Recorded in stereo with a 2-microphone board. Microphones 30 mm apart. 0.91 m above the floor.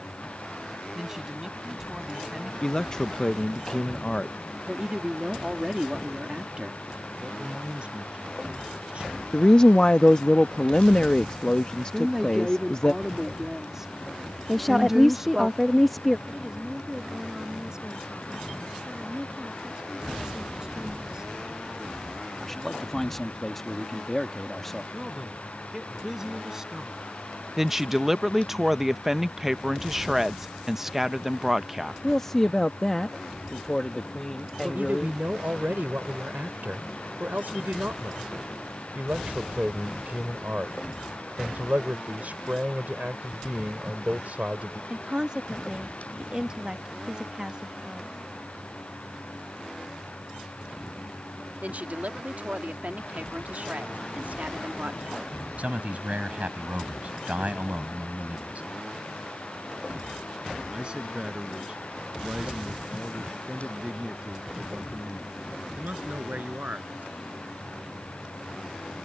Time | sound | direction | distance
0.9 | a woman speaking | 15° right (ahead or behind) | ?
2.6 | a man speaking | 25° left (ahead or behind) | ?
4.7 | a man speaking | 35° right (ahead or behind) | ?
7.2 | a man speaking | 40° right (ahead or behind) | ?
9.3 | a woman speaking | 35° left (ahead or behind) | ?
11.9 | a woman speaking | 15° right (ahead or behind) | ?
14.5 | a woman speaking | 5° left (ahead or behind) | ?
16.3 | a woman speaking | 25° right (ahead or behind) | ?
22.4 | a man speaking | 10° left (ahead or behind) | ?
24.9 | a man speaking | 15° right (ahead or behind) | ?
27.6 | a woman speaking | 15° right (ahead or behind) | ?
32.0 | a man speaking | 15° left (ahead or behind) | ?
34.6 | a man speaking | 85° right | ?
39.0 | a man speaking | 65° right (ahead or behind) | ?
44.9 | a woman speaking | 35° right (ahead or behind) | ?
51.6 | a woman speaking | 65° right (ahead or behind) | ?
55.6 | a man speaking | 55° right (ahead or behind) | ?
60.7 | a man speaking | 35° right (ahead or behind) | ?
65.8 | a man speaking | 75° right (ahead or behind) | ?